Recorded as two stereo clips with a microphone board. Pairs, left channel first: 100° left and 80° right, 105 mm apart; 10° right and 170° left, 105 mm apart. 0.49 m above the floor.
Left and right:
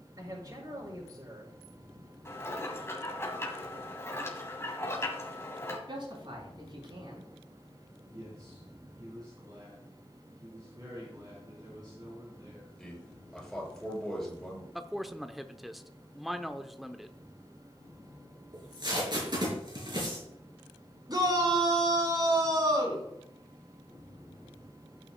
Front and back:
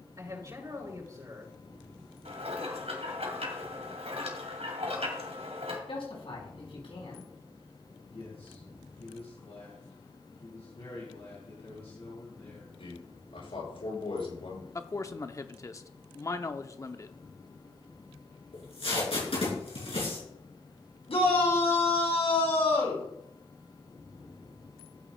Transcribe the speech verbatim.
I have generally observed, justify it if you can. Yes, he was glad. He was very glad that there was no one there. He, I fought four boys in one. Of course I'm not a hypnotist. My knowledge is limited. Goal!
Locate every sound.
0.2 s a man speaking: 130° right, 6 m
2.2 s dishes clattering: 165° left, 2.5 m
5.9 s a man speaking: 40° right, 5.5 m
8.1 s a man speaking: 30° right, 3 m
12.8 s a man speaking: 15° left, 7 m
14.8 s a man speaking: 10° left, 0.8 m
18.5 s tape being pulled: 35° right, 5.5 m
21.1 s a shout: 30° right, 4.5 m